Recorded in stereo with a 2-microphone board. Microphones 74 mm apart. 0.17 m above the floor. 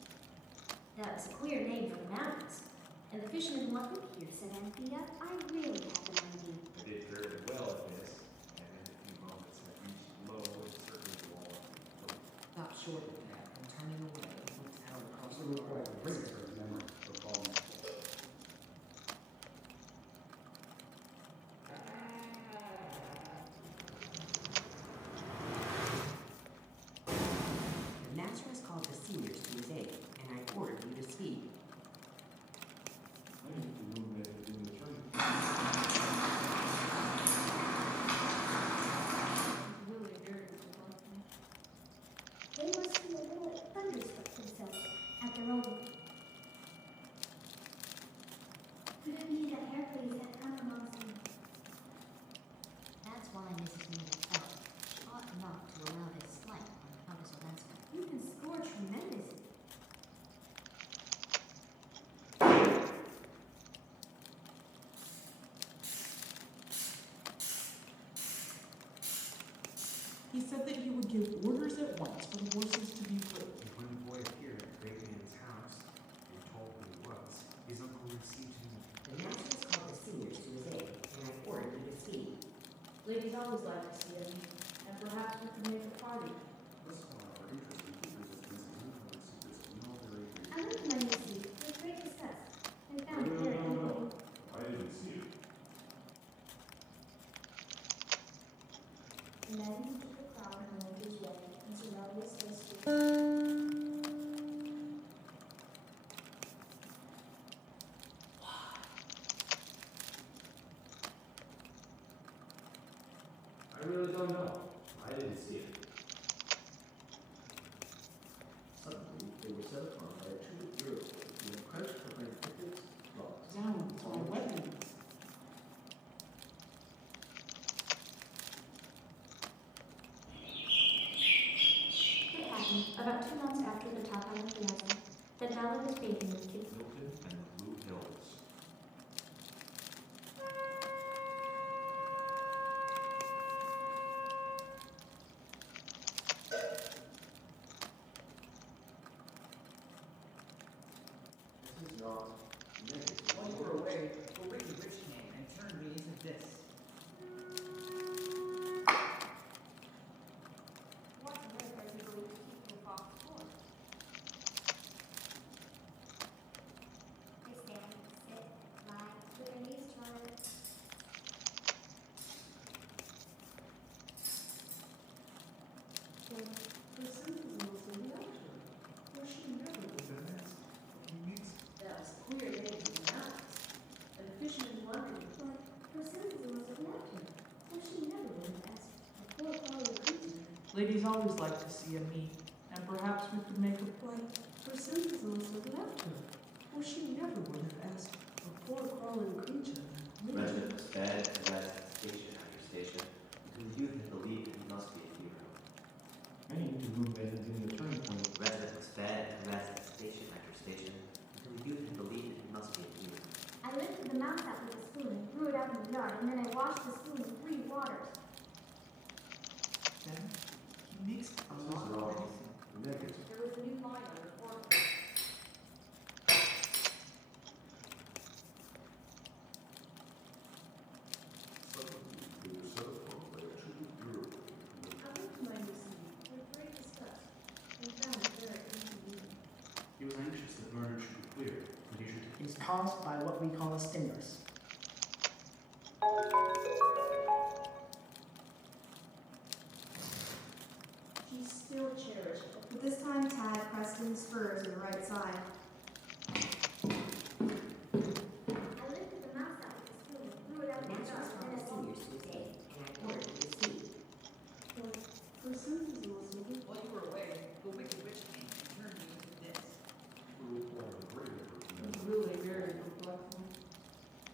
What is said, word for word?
That's a queer name for the mountains. And the fishermen want... Look here, said Anthea. I really have an idea. I did fairly well at this, and in a few moments I reached low and certainly wall. Stop short of that and turning away and looked out across the road. Brings her memory for falling. The master has called the seniors to his aid, and I ordered you to speak. I think the movement is in the church. They must be a little thunderstruck themselves at their own. Could it be that Hercules had come amongst them? That's why Missus Miller felt she ought not to allow this slight on Countess Olenska. You can score tremendously. He said that he would give orders at once for the horses to be put. And when the boy appeared at the great man's house and told who he was, his uncle received him. The master has called the seniors to his aid, and I ordered you to speak. Ladies always like to see him, and perhaps we can make a party. Thus far, our interest in keepers of Missus Newcomer's secrets are not very great. I looked at my niece with great disgust, and found it very annoying. I didn't see it. And I didn't keep the crowd and moved his way into Melvius Street. I really don't know. I didn't see it. Suddenly, they were set upon by a troop of heroes who had crouched behind pickets, rocks, down with all weapons. About two months after the top on the piazza, the valley was bathing with kids. Milton and the Blue Hills. This is not negative. While you were away, a wicked witch came and turned me into this. Ladies always like to see a meet, and perhaps we could make a play. Her senses also left her, or she never would have asked a poor crawling creature. Regiment was fed and rest at the station after station, until the youth had believed that he must be a hero. Many to whom they had been the turning point. Regiment was fed and rest at station after station, until the youth had believed that he must be a hero. I lifted the mouse out with a spoon and threw it out in the yard, and then I washed the spoon in three waters. Then he mixed a lot of negative. There was a new line on the fork. Suddenly, they were set upon by a troop of heroes. I looked at my niece with great disgust and found it very inconvenient. He was anxious that murder should be clear, and he should. Is caused by what we call a stimulus. She still cherished it, but this time Tad pressed in the spurs to the right side. I lifted the mouse out with the spoon and threw it out in the dust, and I seniors to his aid, and I ordered him to speak. But her senses also. While you were away, the wicked witch came and turned me into this. Really very perplexing.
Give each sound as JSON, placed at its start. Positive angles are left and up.
{"t": 1.0, "sound": "a woman speaking", "side_deg": -5, "distance_m": 1.8}
{"t": 3.9, "sound": "a woman speaking", "side_deg": 20, "distance_m": 1.2}
{"t": 6.7, "sound": "a man speaking", "side_deg": -40, "distance_m": 1.5}
{"t": 12.6, "sound": "a man speaking", "side_deg": -20, "distance_m": 1.2}
{"t": 15.3, "sound": "a man speaking", "side_deg": -45, "distance_m": 2.5}
{"t": 17.8, "sound": "a cowbell", "side_deg": -20, "distance_m": 1.5}
{"t": 21.7, "sound": "a squeak", "side_deg": -30, "distance_m": 0.6}
{"t": 23.5, "sound": "an explosion", "side_deg": -30, "distance_m": 3.0}
{"t": 28.0, "sound": "a woman speaking", "side_deg": 0, "distance_m": 1.1}
{"t": 33.4, "sound": "a man speaking", "side_deg": -45, "distance_m": 3.5}
{"t": 35.1, "sound": "frying", "side_deg": 20, "distance_m": 1.7}
{"t": 39.6, "sound": "a woman speaking", "side_deg": 5, "distance_m": 1.0}
{"t": 42.6, "sound": "a woman speaking", "side_deg": 15, "distance_m": 1.2}
{"t": 44.7, "sound": "a bell", "side_deg": -30, "distance_m": 1.8}
{"t": 49.0, "sound": "a woman speaking", "side_deg": 30, "distance_m": 3.0}
{"t": 53.0, "sound": "a woman speaking", "side_deg": -10, "distance_m": 1.2}
{"t": 57.9, "sound": "a woman speaking", "side_deg": 25, "distance_m": 1.2}
{"t": 62.4, "sound": "hammering", "side_deg": -60, "distance_m": 2.5}
{"t": 65.0, "sound": "a rattle", "side_deg": -65, "distance_m": 2.5}
{"t": 70.3, "sound": "a woman speaking", "side_deg": 5, "distance_m": 1.0}
{"t": 73.6, "sound": "a man speaking", "side_deg": 30, "distance_m": 1.5}
{"t": 79.1, "sound": "a woman speaking", "side_deg": -25, "distance_m": 2.5}
{"t": 83.0, "sound": "a woman speaking", "side_deg": -55, "distance_m": 2.5}
{"t": 86.8, "sound": "a man speaking", "side_deg": 35, "distance_m": 2.0}
{"t": 90.5, "sound": "a woman speaking", "side_deg": 10, "distance_m": 1.2}
{"t": 93.1, "sound": "a man speaking", "side_deg": 20, "distance_m": 2.5}
{"t": 99.5, "sound": "a woman speaking", "side_deg": 25, "distance_m": 1.3}
{"t": 102.9, "sound": "a guitar", "side_deg": -35, "distance_m": 1.0}
{"t": 108.4, "sound": "whispering", "side_deg": 15, "distance_m": 1.9}
{"t": 113.7, "sound": "a man speaking", "side_deg": 40, "distance_m": 1.6}
{"t": 118.8, "sound": "a man speaking", "side_deg": 15, "distance_m": 1.2}
{"t": 123.5, "sound": "a woman speaking", "side_deg": 15, "distance_m": 1.2}
{"t": 130.3, "sound": "a bird", "side_deg": 20, "distance_m": 3.0}
{"t": 132.3, "sound": "a woman speaking", "side_deg": 10, "distance_m": 1.5}
{"t": 136.7, "sound": "a man speaking", "side_deg": -15, "distance_m": 1.3}
{"t": 140.4, "sound": "a flute", "side_deg": -60, "distance_m": 3.0}
{"t": 146.5, "sound": "a cowbell", "side_deg": -45, "distance_m": 2.5}
{"t": 151.6, "sound": "a man speaking", "side_deg": -40, "distance_m": 2.0}
{"t": 153.3, "sound": "a man speaking", "side_deg": -30, "distance_m": 2.0}
{"t": 157.1, "sound": "a flute", "side_deg": -80, "distance_m": 3.0}
{"t": 158.9, "sound": "a clap", "side_deg": -20, "distance_m": 0.8}
{"t": 161.2, "sound": "a woman speaking", "side_deg": -25, "distance_m": 1.2}
{"t": 167.5, "sound": "a woman speaking", "side_deg": -5, "distance_m": 2.0}
{"t": 170.4, "sound": "keys jangling", "side_deg": -30, "distance_m": 2.0}
{"t": 176.3, "sound": "a woman speaking", "side_deg": 15, "distance_m": 2.5}
{"t": 180.1, "sound": "a man speaking", "side_deg": -35, "distance_m": 1.3}
{"t": 181.8, "sound": "a woman speaking", "side_deg": -60, "distance_m": 2.5}
{"t": 185.4, "sound": "a woman speaking", "side_deg": -25, "distance_m": 1.5}
{"t": 190.7, "sound": "a woman speaking", "side_deg": 15, "distance_m": 1.0}
{"t": 194.0, "sound": "a woman speaking", "side_deg": -5, "distance_m": 1.3}
{"t": 200.3, "sound": "a man speaking", "side_deg": -60, "distance_m": 3.5}
{"t": 206.5, "sound": "a man speaking", "side_deg": 20, "distance_m": 1.6}
{"t": 208.3, "sound": "a man speaking", "side_deg": -40, "distance_m": 1.6}
{"t": 213.6, "sound": "a woman speaking", "side_deg": 15, "distance_m": 1.1}
{"t": 220.1, "sound": "a man speaking", "side_deg": 5, "distance_m": 1.2}
{"t": 221.5, "sound": "a man speaking", "side_deg": -50, "distance_m": 3.0}
{"t": 223.3, "sound": "a woman speaking", "side_deg": 25, "distance_m": 4.0}
{"t": 224.7, "sound": "breaking glass", "side_deg": 55, "distance_m": 1.7}
{"t": 231.6, "sound": "a man speaking", "side_deg": 35, "distance_m": 2.0}
{"t": 235.0, "sound": "a woman speaking", "side_deg": 50, "distance_m": 2.0}
{"t": 240.0, "sound": "a man speaking", "side_deg": 20, "distance_m": 1.6}
{"t": 242.4, "sound": "a man speaking", "side_deg": 15, "distance_m": 1.1}
{"t": 246.0, "sound": "a ringtone", "side_deg": -25, "distance_m": 0.5}
{"t": 249.8, "sound": "tearing paper", "side_deg": 70, "distance_m": 1.3}
{"t": 251.2, "sound": "a woman speaking", "side_deg": -65, "distance_m": 2.5}
{"t": 252.7, "sound": "a woman speaking", "side_deg": 40, "distance_m": 2.0}
{"t": 256.3, "sound": "footsteps", "side_deg": 10, "distance_m": 1.7}
{"t": 258.8, "sound": "a woman speaking", "side_deg": -20, "distance_m": 2.5}
{"t": 260.8, "sound": "a woman speaking", "side_deg": 15, "distance_m": 2.0}
{"t": 264.8, "sound": "a woman speaking", "side_deg": -55, "distance_m": 2.5}
{"t": 266.6, "sound": "a man speaking", "side_deg": 10, "distance_m": 2.0}
{"t": 270.3, "sound": "a man speaking", "side_deg": 10, "distance_m": 1.8}
{"t": 271.8, "sound": "a woman speaking", "side_deg": 20, "distance_m": 1.8}